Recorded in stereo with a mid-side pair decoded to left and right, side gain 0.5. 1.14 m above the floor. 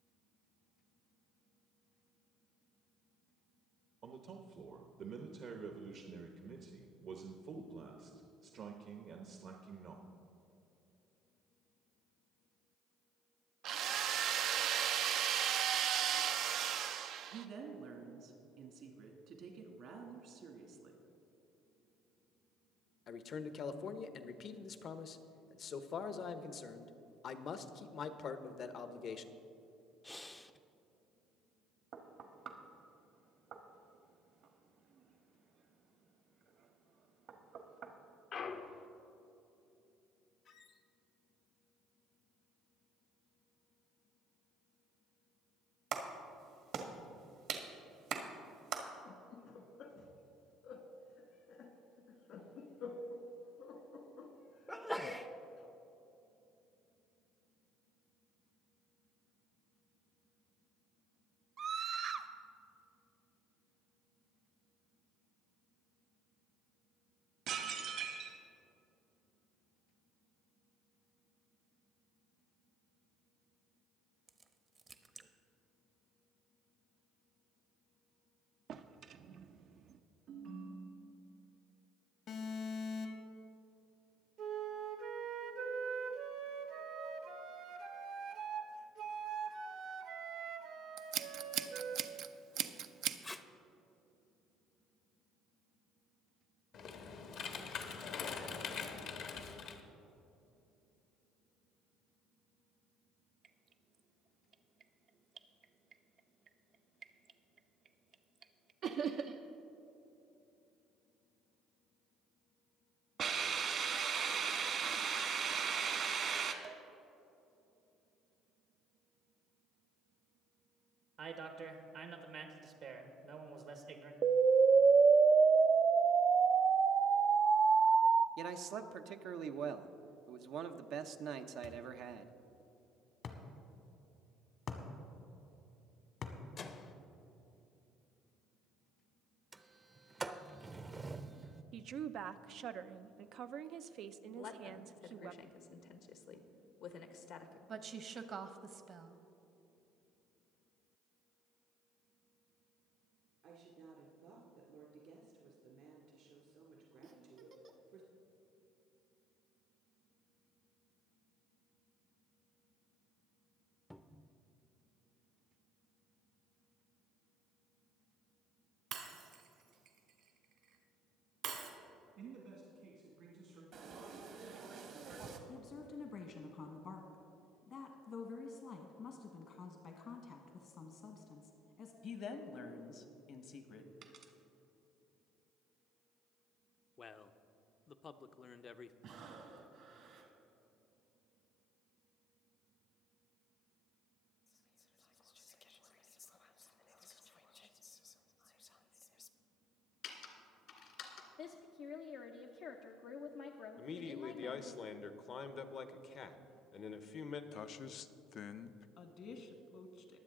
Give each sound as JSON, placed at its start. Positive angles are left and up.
{"t": 4.0, "sound": "a man speaking", "azimuth_deg": -55, "distance_m": 1.0}
{"t": 13.6, "sound": "a drill", "azimuth_deg": -70, "distance_m": 0.6}
{"t": 17.3, "sound": "a woman speaking", "azimuth_deg": -70, "distance_m": 2.5}
{"t": 23.1, "sound": "a man speaking", "azimuth_deg": 55, "distance_m": 0.9}
{"t": 30.0, "sound": "breathing", "azimuth_deg": 15, "distance_m": 0.6}
{"t": 31.9, "sound": "knocking", "azimuth_deg": -65, "distance_m": 1.5}
{"t": 38.3, "sound": "a clunk", "azimuth_deg": 55, "distance_m": 0.8}
{"t": 40.5, "sound": "a squeak", "azimuth_deg": 60, "distance_m": 0.9}
{"t": 45.9, "sound": "a clap", "azimuth_deg": -70, "distance_m": 1.6}
{"t": 49.0, "sound": "laughter", "azimuth_deg": 70, "distance_m": 1.9}
{"t": 54.7, "sound": "a sneeze", "azimuth_deg": 5, "distance_m": 0.6}
{"t": 61.6, "sound": "a scream", "azimuth_deg": -50, "distance_m": 1.0}
{"t": 67.5, "sound": "dishes clattering", "azimuth_deg": -70, "distance_m": 1.7}
{"t": 74.3, "sound": "a crack", "azimuth_deg": -35, "distance_m": 0.9}
{"t": 78.7, "sound": "a drawer", "azimuth_deg": -60, "distance_m": 0.7}
{"t": 80.3, "sound": "a ringtone", "azimuth_deg": -65, "distance_m": 1.9}
{"t": 82.3, "sound": "an alarm", "azimuth_deg": 65, "distance_m": 1.3}
{"t": 84.4, "sound": "a flute", "azimuth_deg": -65, "distance_m": 1.2}
{"t": 91.0, "sound": "scissors", "azimuth_deg": -70, "distance_m": 0.6}
{"t": 93.2, "sound": "tape being pulled", "azimuth_deg": 20, "distance_m": 0.7}
{"t": 96.7, "sound": "typing on a keyboard", "azimuth_deg": 65, "distance_m": 1.2}
{"t": 103.4, "sound": "dripping", "azimuth_deg": -50, "distance_m": 0.7}
{"t": 108.8, "sound": "laughter", "azimuth_deg": -60, "distance_m": 0.6}
{"t": 113.2, "sound": "a hiss", "azimuth_deg": -50, "distance_m": 1.3}
{"t": 116.6, "sound": "dishes clattering", "azimuth_deg": -65, "distance_m": 1.2}
{"t": 121.2, "sound": "a man speaking", "azimuth_deg": -65, "distance_m": 1.2}
{"t": 124.2, "sound": "an explosion", "azimuth_deg": -40, "distance_m": 0.5}
{"t": 128.4, "sound": "a man speaking", "azimuth_deg": -65, "distance_m": 0.7}
{"t": 131.6, "sound": "a thud", "azimuth_deg": 60, "distance_m": 1.4}
{"t": 136.6, "sound": "a microwave", "azimuth_deg": 50, "distance_m": 0.9}
{"t": 139.5, "sound": "a sliding door", "azimuth_deg": -20, "distance_m": 0.7}
{"t": 141.7, "sound": "a woman speaking", "azimuth_deg": -60, "distance_m": 0.5}
{"t": 144.3, "sound": "a woman speaking", "azimuth_deg": 70, "distance_m": 1.2}
{"t": 147.7, "sound": "a woman speaking", "azimuth_deg": -50, "distance_m": 1.1}
{"t": 153.4, "sound": "a woman speaking", "azimuth_deg": -70, "distance_m": 2.5}
{"t": 157.0, "sound": "a giggle", "azimuth_deg": -55, "distance_m": 1.3}
{"t": 163.9, "sound": "a cupboard door", "azimuth_deg": 5, "distance_m": 0.6}
{"t": 168.9, "sound": "breaking glass", "azimuth_deg": -70, "distance_m": 2.0}
{"t": 172.2, "sound": "a man speaking", "azimuth_deg": -65, "distance_m": 2.0}
{"t": 173.7, "sound": "frying", "azimuth_deg": -65, "distance_m": 1.6}
{"t": 175.5, "sound": "a woman speaking", "azimuth_deg": 55, "distance_m": 1.4}
{"t": 182.0, "sound": "a woman speaking", "azimuth_deg": 60, "distance_m": 1.3}
{"t": 184.0, "sound": "a dropped coin", "azimuth_deg": -60, "distance_m": 1.6}
{"t": 187.0, "sound": "a man speaking", "azimuth_deg": 40, "distance_m": 0.7}
{"t": 189.0, "sound": "breathing", "azimuth_deg": -70, "distance_m": 1.9}
{"t": 194.5, "sound": "whispering", "azimuth_deg": 35, "distance_m": 0.9}
{"t": 200.0, "sound": "typing on a keyboard", "azimuth_deg": 70, "distance_m": 2.0}
{"t": 201.4, "sound": "a woman speaking", "azimuth_deg": 70, "distance_m": 0.7}
{"t": 203.8, "sound": "a man speaking", "azimuth_deg": 55, "distance_m": 0.9}
{"t": 207.5, "sound": "a man speaking", "azimuth_deg": 60, "distance_m": 0.6}
{"t": 209.0, "sound": "a woman speaking", "azimuth_deg": 65, "distance_m": 1.6}